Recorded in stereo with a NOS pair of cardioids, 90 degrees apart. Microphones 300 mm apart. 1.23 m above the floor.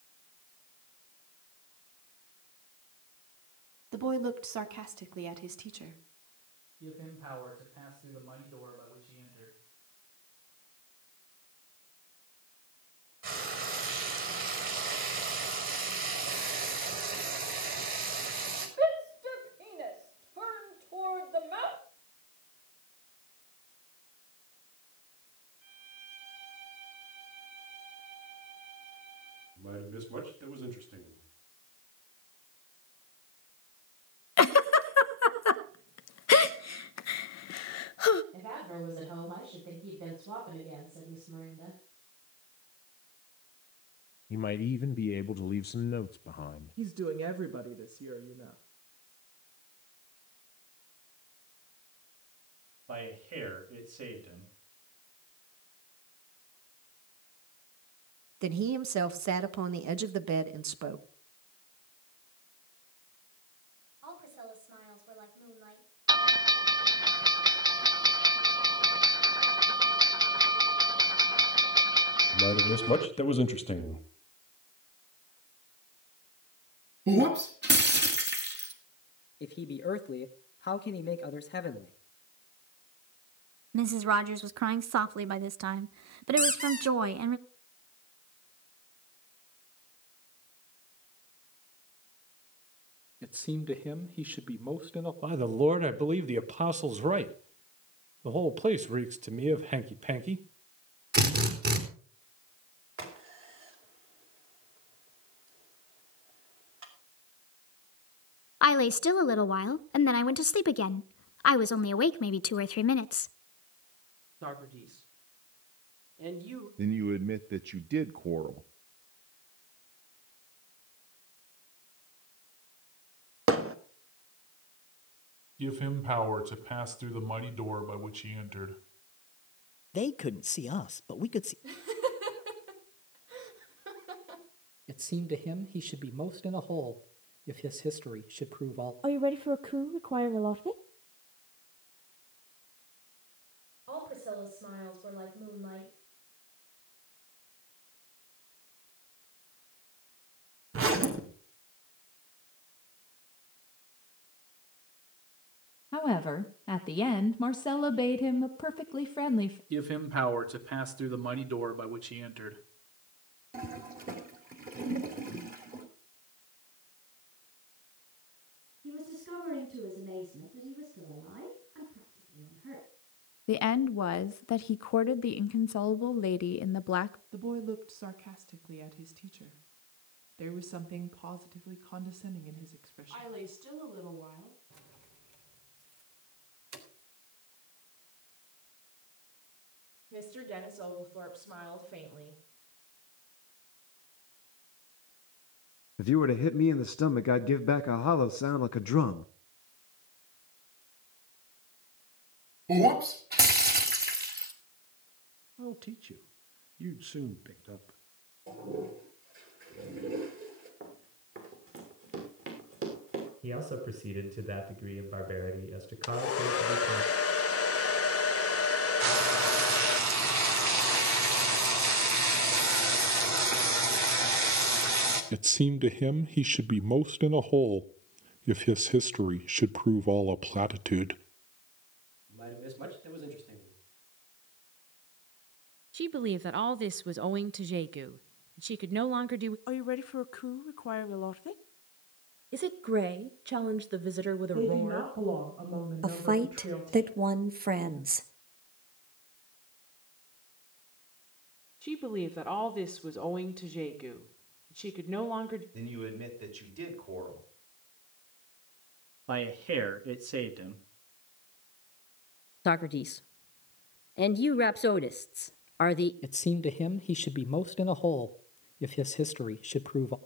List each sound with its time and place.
3.9 s a woman speaking: 70° right, 2.5 m
6.8 s a man speaking: 65° right, 7 m
13.2 s frying: 40° right, 6.5 m
18.8 s a shout: 35° right, 3.5 m
25.6 s a violin: 60° right, 9 m
29.6 s a man speaking: 55° right, 9 m
34.4 s a giggle: 65° left, 0.7 m
38.3 s a woman speaking: 70° right, 8.5 m
44.3 s a man speaking: 35° left, 0.6 m
46.8 s a woman speaking: 50° right, 1.6 m
52.9 s a man speaking: 55° right, 8.5 m
58.4 s a woman speaking: 65° right, 1.4 m
64.0 s a woman speaking: 70° right, 8 m
66.1 s a bell: 15° right, 0.7 m
72.3 s a man speaking: 20° left, 1.9 m
77.1 s breaking glass: 35° right, 3.5 m
79.4 s a man speaking: 35° left, 1.5 m
83.7 s a woman speaking: 60° right, 0.8 m
86.4 s a squeak: 25° right, 1.3 m
93.2 s a man speaking: 5° right, 1.6 m
95.2 s a man speaking: 25° right, 1.5 m
101.1 s a drill: 30° right, 3.5 m
103.0 s a crack: 45° right, 5 m
108.6 s a woman speaking: 50° left, 0.5 m
114.4 s a man speaking: 50° right, 3.5 m
116.8 s a man speaking: 40° right, 0.6 m
123.5 s hammering: 45° right, 1.4 m
125.6 s a man speaking: 25° right, 3.5 m
129.9 s a man speaking: 25° left, 0.6 m
131.6 s laughter: 45° right, 4 m
134.9 s a man speaking: 30° right, 1.6 m
139.0 s a woman speaking: 20° right, 0.8 m
143.9 s a woman speaking: 45° right, 7 m
150.7 s a zipper: 45° right, 2.5 m
155.9 s a woman speaking: 15° left, 1.5 m
159.7 s a man speaking: 50° right, 3 m
163.5 s a toilet flushing: 30° right, 3 m
168.8 s a woman speaking: 45° right, 9 m
173.5 s a woman speaking: 65° left, 0.6 m
177.3 s a woman speaking: 60° right, 1.6 m
183.1 s a woman speaking: 70° right, 10 m
184.7 s keys jangling: 65° right, 3.5 m
190.1 s a woman speaking: 60° right, 3.5 m
196.0 s a man speaking: 70° left, 0.5 m
202.7 s breaking glass: 30° right, 3.5 m
205.6 s a man speaking: 45° right, 1.7 m
208.5 s a toilet flushing: 45° right, 6.5 m
210.8 s running footsteps: 45° right, 6 m
213.4 s a man speaking: 30° right, 4.5 m
216.0 s a hair dryer: 50° left, 1.0 m
219.0 s frying: 65° right, 2.5 m
225.3 s a man speaking: 25° right, 0.6 m
232.3 s a man speaking: 60° right, 9 m
235.9 s a woman speaking: 40° right, 0.8 m
239.7 s a woman speaking: 55° left, 0.9 m
242.5 s a woman speaking: 40° right, 1.7 m
244.5 s a woman speaking: 55° right, 5.5 m
246.0 s a woman speaking: 30° right, 1.5 m
251.8 s a woman speaking: 10° right, 2.5 m
255.7 s a man speaking: 50° right, 6 m
259.3 s a man speaking: 55° right, 2.5 m
262.6 s a man speaking: 35° left, 0.7 m
266.2 s a man speaking: 25° left, 0.9 m